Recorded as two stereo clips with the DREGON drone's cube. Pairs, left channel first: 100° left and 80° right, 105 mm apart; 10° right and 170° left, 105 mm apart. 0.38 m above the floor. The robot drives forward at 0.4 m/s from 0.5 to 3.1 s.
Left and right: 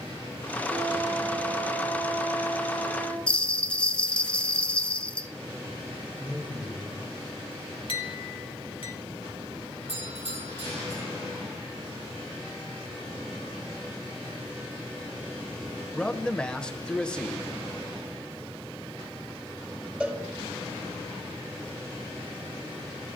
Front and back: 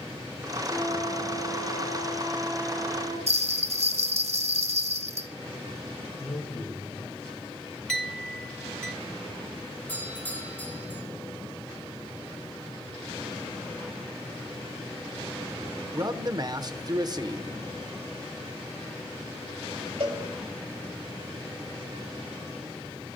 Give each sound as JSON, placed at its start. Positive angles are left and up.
{"t": 0.7, "sound": "a flute", "azimuth_deg": -85, "distance_m": 3.0}
{"t": 3.3, "sound": "a bell", "azimuth_deg": 180, "distance_m": 0.8}
{"t": 6.2, "sound": "a man speaking", "azimuth_deg": 5, "distance_m": 2.5}
{"t": 7.9, "sound": "a clink", "azimuth_deg": 75, "distance_m": 1.8}
{"t": 9.9, "sound": "a doorbell", "azimuth_deg": -85, "distance_m": 4.5}
{"t": 15.9, "sound": "a man speaking", "azimuth_deg": 175, "distance_m": 0.9}
{"t": 20.0, "sound": "a cowbell", "azimuth_deg": -155, "distance_m": 4.0}